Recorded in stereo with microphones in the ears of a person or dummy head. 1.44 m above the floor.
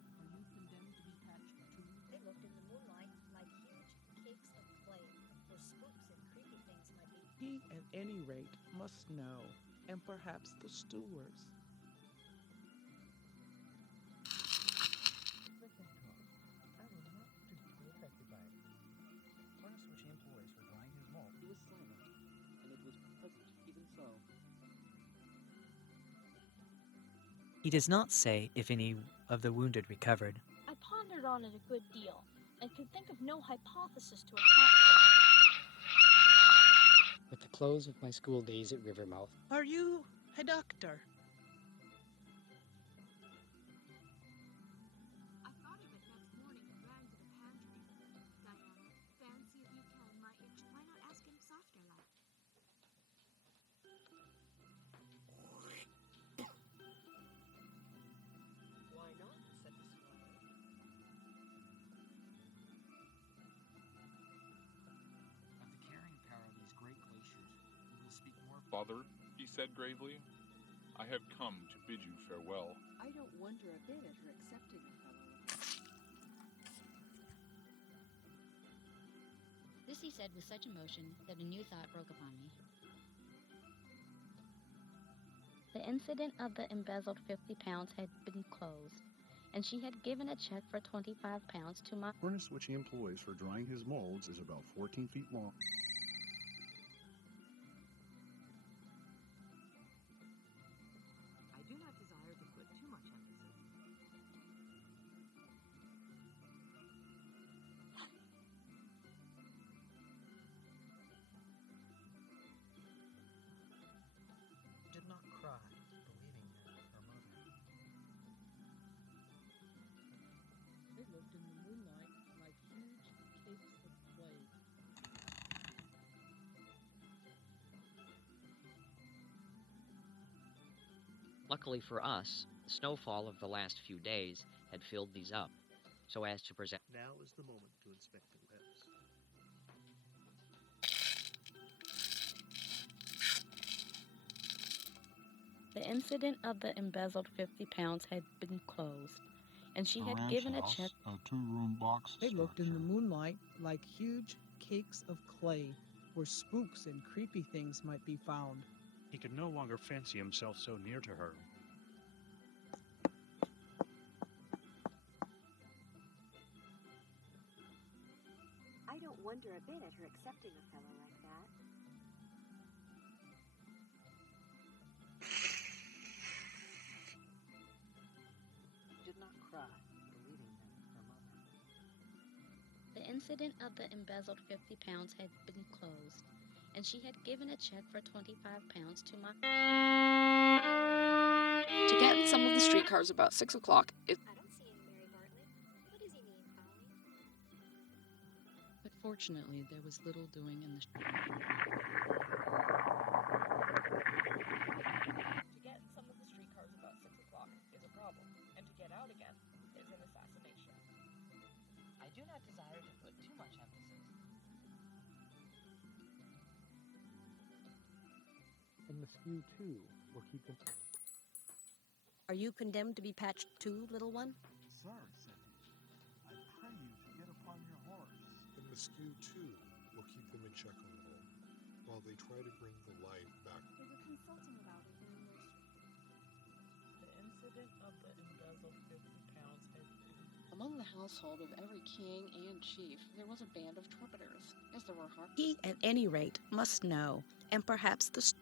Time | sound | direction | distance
0.2 | a woman speaking | 55° left (ahead or behind) | ?
2.1 | a woman speaking | 60° left (ahead or behind) | ?
7.4 | a woman speaking | 5° right (ahead or behind) | ?
14.2 | crumpling | 60° left (ahead or behind) | ?
15.6 | a man speaking | 10° left (ahead or behind) | ?
19.6 | a man speaking | 40° left (ahead or behind) | ?
21.4 | a man speaking | 35° right (ahead or behind) | ?
27.6 | a man speaking | 45° left (ahead or behind) | ?
30.7 | a woman speaking | 25° left (ahead or behind) | ?
34.4 | a scream | 60° left (ahead or behind) | ?
37.3 | a man speaking | 20° left (ahead or behind) | ?
39.5 | a woman speaking | 50° left (ahead or behind) | ?
45.4 | a woman speaking | 85° left | ?
50.7 | a woman speaking | 70° left (ahead or behind) | ?
55.3 | throat clearing | 40° right (ahead or behind) | ?
58.9 | a woman speaking | 40° left (ahead or behind) | ?
65.6 | a man speaking | 65° left (ahead or behind) | ?
68.7 | a man speaking | 10° left (ahead or behind) | ?
73.0 | a woman speaking | 75° left (ahead or behind) | ?
75.5 | a splash | 45° left (ahead or behind) | ?
79.9 | a woman speaking | 35° left (ahead or behind) | ?
85.7 | a woman speaking | 5° left (ahead or behind) | ?
92.2 | a man speaking | 45° right (ahead or behind) | ?
95.6 | a ringtone | 15° right (ahead or behind) | ?
101.5 | a man speaking | 10° left (ahead or behind) | ?
107.9 | tape being pulled | 30° right (ahead or behind) | ?
114.9 | a man speaking | 75° left (ahead or behind) | ?
121.0 | a woman speaking | 20° left (ahead or behind) | ?
125.0 | a squeak | 15° left (ahead or behind) | ?
131.5 | a man speaking | 5° left (ahead or behind) | ?
136.9 | a man speaking | 55° right (ahead or behind) | ?
140.8 | crushing | 60° left (ahead or behind) | ?
145.8 | a woman speaking | 5° left (ahead or behind) | ?
150.0 | a man speaking | 35° right (ahead or behind) | ?
152.2 | a woman speaking | 85° left | ?
159.1 | a man speaking | 65° left (ahead or behind) | ?
162.7 | knocking | 60° left (ahead or behind) | ?
168.9 | a woman speaking | 15° right (ahead or behind) | ?
175.2 | laughter | 50° right (ahead or behind) | ?
179.0 | a man speaking | 20° left (ahead or behind) | ?
182.9 | a woman speaking | 50° left (ahead or behind) | ?
189.4 | a violin | 5° left (ahead or behind) | ?
191.9 | a woman speaking | 65° left (ahead or behind) | ?
194.3 | a woman speaking | 50° left (ahead or behind) | ?
198.8 | a woman speaking | 50° left (ahead or behind) | ?
200.9 | boiling | 50° left (ahead or behind) | ?
205.5 | a woman speaking | 30° left (ahead or behind) | ?
212.0 | a man speaking | centre (ahead or behind) | ?
218.9 | a man speaking | 5° left (ahead or behind) | ?
220.7 | a clink | 10° left (ahead or behind) | ?
222.3 | a woman speaking | 50° left (ahead or behind) | ?
224.7 | a man speaking | 20° right (ahead or behind) | ?
228.6 | a man speaking | 70° left (ahead or behind) | ?
233.8 | a woman speaking | 70° left (ahead or behind) | ?
237.0 | a woman speaking | 35° left (ahead or behind) | ?
240.5 | a woman speaking | 25° left (ahead or behind) | ?
245.4 | a woman speaking | 75° left (ahead or behind) | ?